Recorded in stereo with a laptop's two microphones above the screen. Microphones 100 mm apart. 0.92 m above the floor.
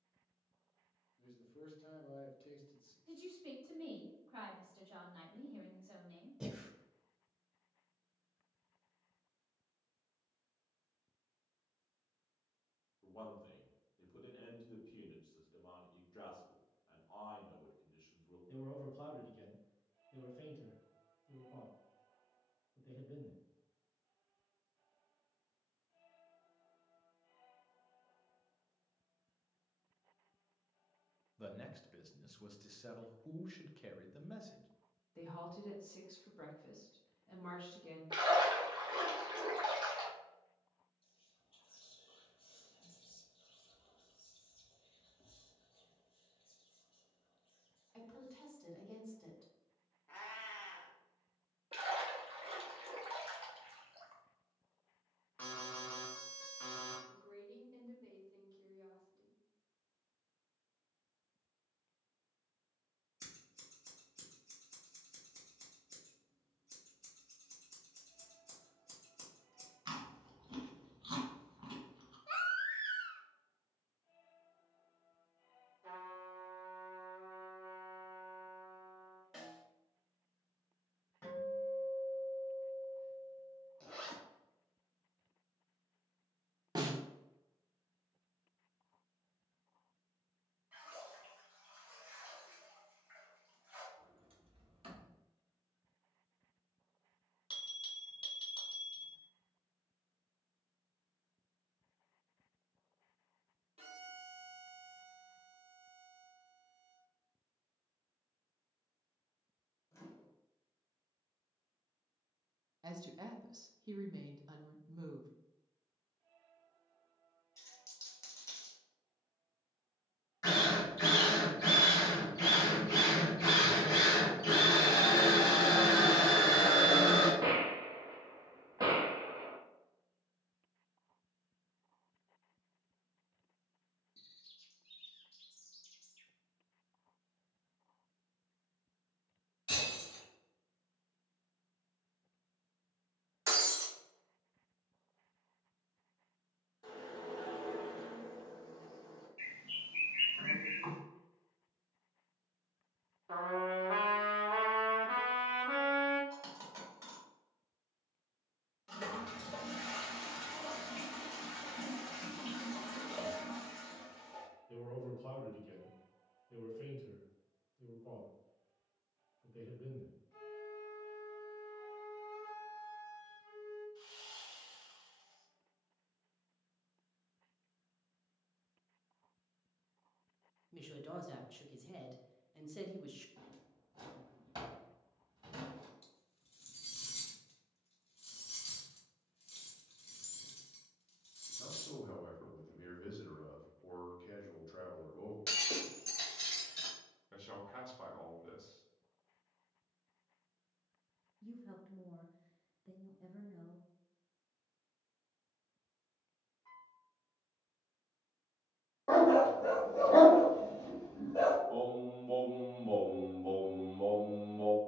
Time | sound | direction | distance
1.2 | a man speaking | 60° left (ahead or behind) | 0.8 m
3.1 | a woman speaking | 60° right (ahead or behind) | 1.1 m
6.4 | breathing | 5° right (ahead or behind) | 0.7 m
13.0 | a man speaking | 45° left (ahead or behind) | 0.9 m
18.5 | a man speaking | 25° left (ahead or behind) | 1.7 m
31.4 | a man speaking | centre (ahead or behind) | 0.5 m
35.1 | a woman speaking | 10° left (ahead or behind) | 1.1 m
38.1 | a splash | 45° right (ahead or behind) | 0.7 m
41.0 | whispering | 60° left (ahead or behind) | 0.8 m
47.9 | a woman speaking | 5° left (ahead or behind) | 1.5 m
50.1 | a cat meowing | 20° left (ahead or behind) | 1.1 m
51.7 | a splash | 75° right (ahead or behind) | 0.6 m
55.4 | an alarm | 15° left (ahead or behind) | 1.1 m
57.1 | a woman speaking | 40° right (ahead or behind) | 1.5 m
63.2 | scissors | 30° right (ahead or behind) | 1.2 m
69.8 | chewing | 50° right (ahead or behind) | 1.7 m
72.3 | a baby crying | 70° left (ahead or behind) | 1.0 m
75.8 | a trumpet | 25° right (ahead or behind) | 1.0 m
79.3 | a snare drum | 5° right (ahead or behind) | 0.7 m
81.2 | a guitar | 25° left (ahead or behind) | 1.6 m
83.8 | a zipper | 10° left (ahead or behind) | 0.6 m
86.8 | a snare drum | 40° right (ahead or behind) | 0.6 m
90.7 | a splash | 15° right (ahead or behind) | 1.1 m
94.0 | a sliding door | 65° right (ahead or behind) | 0.7 m
97.5 | a bell | 60° left (ahead or behind) | 1.1 m
103.8 | a violin | 80° right | 0.8 m
109.9 | a microwave | 30° left (ahead or behind) | 0.6 m
112.8 | a woman speaking | 40° right (ahead or behind) | 0.5 m
117.6 | a dropped coin | 30° left (ahead or behind) | 1.0 m
120.4 | a drill | 35° left (ahead or behind) | 1.3 m
127.4 | a gunshot | 40° right (ahead or behind) | 0.9 m
134.2 | a bird | 80° left | 0.7 m
139.7 | breaking glass | 50° left (ahead or behind) | 1.0 m
143.5 | breaking glass | 30° right (ahead or behind) | 1.1 m
146.8 | a whoosh | 40° left (ahead or behind) | 1.0 m
149.4 | a bird | 70° right (ahead or behind) | 0.9 m
153.3 | a trumpet | 60° right (ahead or behind) | 0.9 m
156.3 | a dropped coin | 30° right (ahead or behind) | 1.4 m
158.9 | a toilet flushing | 5° left (ahead or behind) | 1.3 m
164.7 | a man speaking | 10° left (ahead or behind) | 1.5 m
170.3 | a flute | 30° left (ahead or behind) | 1.7 m
173.9 | sawing | 45° left (ahead or behind) | 0.7 m
180.7 | a woman speaking | centre (ahead or behind) | 0.7 m
183.4 | a drawer | 45° right (ahead or behind) | 1.7 m
186.0 | cutlery clinking | 85° left | 0.6 m
191.6 | a man speaking | 45° left (ahead or behind) | 0.9 m
195.5 | breaking glass | 10° left (ahead or behind) | 1.7 m
197.3 | a man speaking | 5° right (ahead or behind) | 0.6 m
201.4 | a woman speaking | centre (ahead or behind) | 0.7 m
206.7 | a piano | 40° left (ahead or behind) | 1.1 m
209.1 | a dog barking | 25° left (ahead or behind) | 0.9 m
211.7 | singing | 20° right (ahead or behind) | 1.4 m